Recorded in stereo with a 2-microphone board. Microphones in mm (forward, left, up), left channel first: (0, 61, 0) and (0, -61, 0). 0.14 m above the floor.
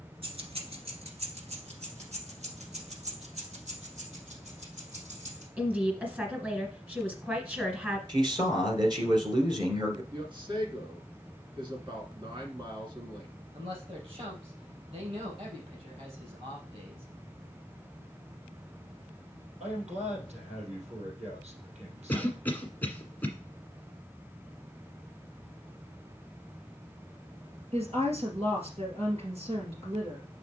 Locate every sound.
0.2 s keys jangling: 50° right (ahead or behind), 1.6 m; by 5.5 s 70° right (ahead or behind), 4.5 m
5.6 s a woman speaking: 10° right (ahead or behind), 1.8 m
8.1 s a man speaking: 40° right (ahead or behind), 1.7 m
10.1 s a man speaking: 40° right (ahead or behind), 1.9 m
13.5 s a man speaking: 50° right (ahead or behind), 4 m
19.6 s a man speaking: 60° right (ahead or behind), 5 m
22.1 s a cough: 15° left (ahead or behind), 1.5 m
27.7 s a woman speaking: 60° right (ahead or behind), 2 m